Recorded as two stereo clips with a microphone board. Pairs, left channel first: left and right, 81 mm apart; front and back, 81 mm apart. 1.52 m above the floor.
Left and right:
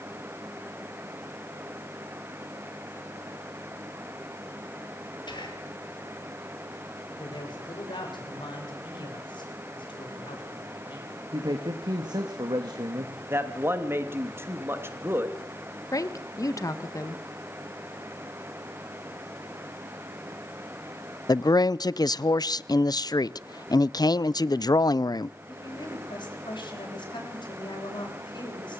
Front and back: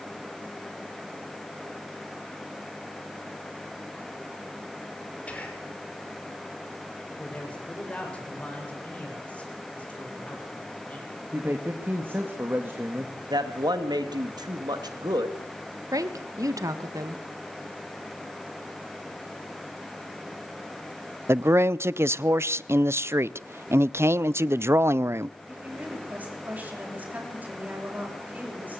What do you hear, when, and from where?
5.3 s whispering: 75° left, 6 m
7.2 s a man speaking: 75° left, 7.5 m
11.3 s a man speaking: 115° right, 2 m
13.3 s a man speaking: 150° right, 3 m
15.9 s a woman speaking: 135° left, 1.8 m
21.3 s a man speaking: 125° left, 0.5 m
25.5 s a woman speaking: 110° left, 8 m